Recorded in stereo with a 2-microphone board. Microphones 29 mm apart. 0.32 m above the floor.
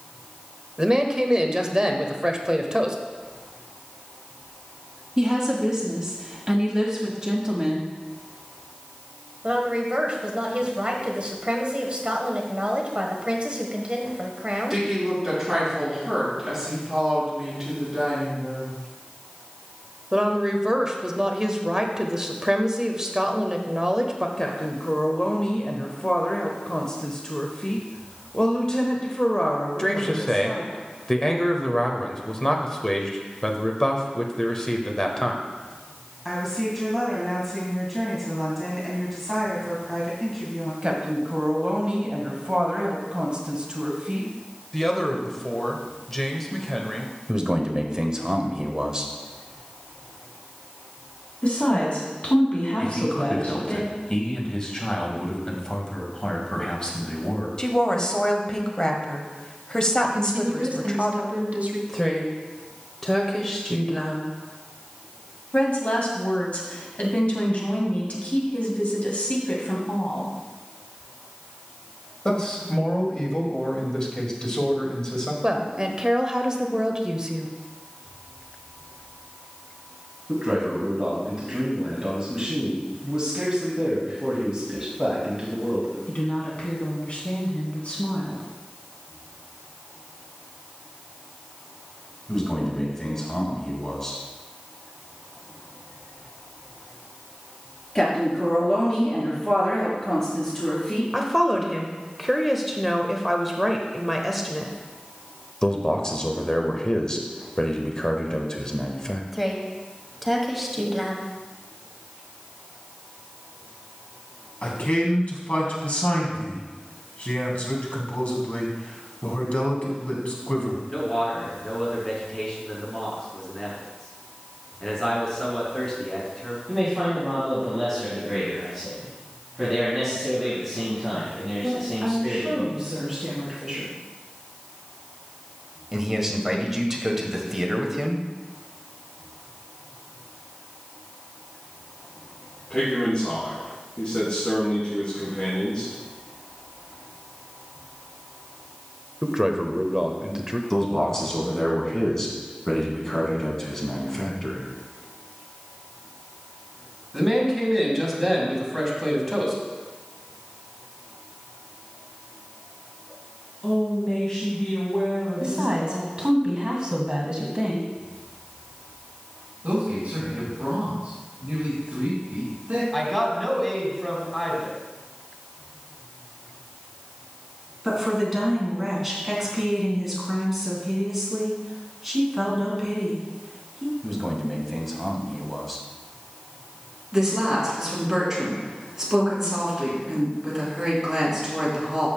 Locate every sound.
0.8 s a man speaking: 25° right (ahead or behind), 0.9 m
5.2 s a woman speaking: 15° right (ahead or behind), 1.4 m
9.4 s a woman speaking: 45° right (ahead or behind), 1.4 m
14.7 s a woman speaking: 15° right (ahead or behind), 4 m
20.1 s a woman speaking: 25° right (ahead or behind), 0.9 m
24.4 s a woman speaking: 25° left (ahead or behind), 0.9 m
29.8 s a man speaking: 20° left (ahead or behind), 0.9 m
36.2 s a woman speaking: 5° left (ahead or behind), 1.8 m
40.8 s a woman speaking: 35° right (ahead or behind), 1.8 m
44.7 s a man speaking: 10° left (ahead or behind), 1.1 m
47.3 s a man speaking: 30° right (ahead or behind), 1.0 m
51.4 s a woman speaking: 45° left (ahead or behind), 3.5 m
52.8 s a man speaking: 25° left (ahead or behind), 1.9 m
57.6 s a woman speaking: 30° left (ahead or behind), 1.2 m
60.1 s a woman speaking: 60° right (ahead or behind), 2 m
61.9 s a woman speaking: 10° left (ahead or behind), 1.1 m
65.5 s a woman speaking: 55° left (ahead or behind), 2 m
72.2 s a man speaking: 25° left (ahead or behind), 2.0 m
75.4 s a woman speaking: 30° right (ahead or behind), 0.9 m
80.3 s a man speaking: 25° right (ahead or behind), 2.5 m
86.1 s a woman speaking: 45° left (ahead or behind), 2.5 m
92.3 s a man speaking: 20° left (ahead or behind), 3 m
98.0 s a woman speaking: 20° left (ahead or behind), 4.5 m
101.1 s a woman speaking: centre (ahead or behind), 0.9 m
105.6 s a man speaking: 25° left (ahead or behind), 0.9 m
109.3 s a woman speaking: centre (ahead or behind), 1.5 m
114.6 s a man speaking: 50° left (ahead or behind), 2.5 m
120.9 s a man speaking: 20° left (ahead or behind), 4 m
126.7 s a man speaking: 5° right (ahead or behind), 3 m
131.6 s a woman speaking: 10° right (ahead or behind), 3 m
135.9 s a man speaking: 15° right (ahead or behind), 1.4 m
142.7 s a man speaking: 30° left (ahead or behind), 3 m
149.2 s a man speaking: 20° right (ahead or behind), 0.8 m
150.7 s a man speaking: 15° left (ahead or behind), 2.5 m
157.1 s a man speaking: centre (ahead or behind), 2.5 m
163.6 s a woman speaking: 20° left (ahead or behind), 2 m
165.4 s a woman speaking: 35° right (ahead or behind), 1.9 m
169.6 s a man speaking: 65° right (ahead or behind), 3.5 m
172.9 s a man speaking: 5° left (ahead or behind), 2 m
177.8 s a woman speaking: 10° right (ahead or behind), 3 m
184.0 s a man speaking: centre (ahead or behind), 1.9 m
187.1 s a woman speaking: 15° right (ahead or behind), 4 m